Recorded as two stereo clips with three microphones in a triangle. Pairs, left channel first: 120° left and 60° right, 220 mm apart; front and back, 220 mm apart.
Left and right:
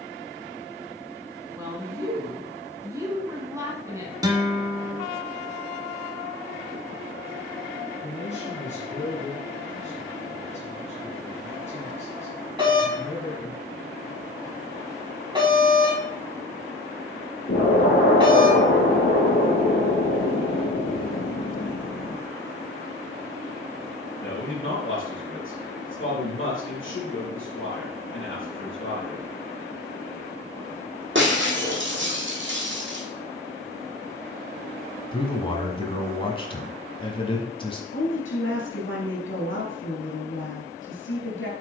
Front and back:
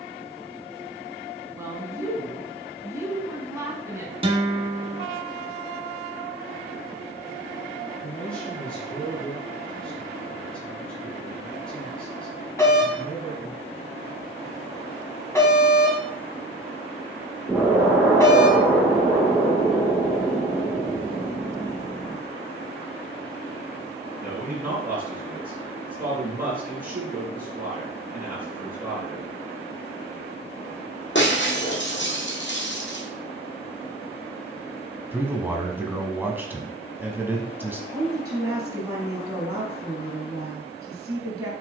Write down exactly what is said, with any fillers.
Well, you, you were laughing at me. The nation is well recognized in tendencies. No, he'd not lost his wits. His father must and should go to the squire and ask for his daughter. Through the water, the girl watched him, evident dis- Only to ask if I may go out for a little while to see the deck.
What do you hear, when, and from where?
1.5 s a woman speaking: 120° right, 1.4 m
4.2 s a guitar: 125° right, 1.2 m
8.0 s a man speaking: 80° left, 1.7 m
12.6 s a doorbell: 50° right, 1.9 m
17.5 s an explosion: 100° left, 1.7 m
24.2 s a man speaking: 130° left, 3.5 m
31.1 s breaking glass: 30° right, 1.6 m
35.1 s a man speaking: 115° left, 1.1 m
37.9 s a woman speaking: 110° left, 3 m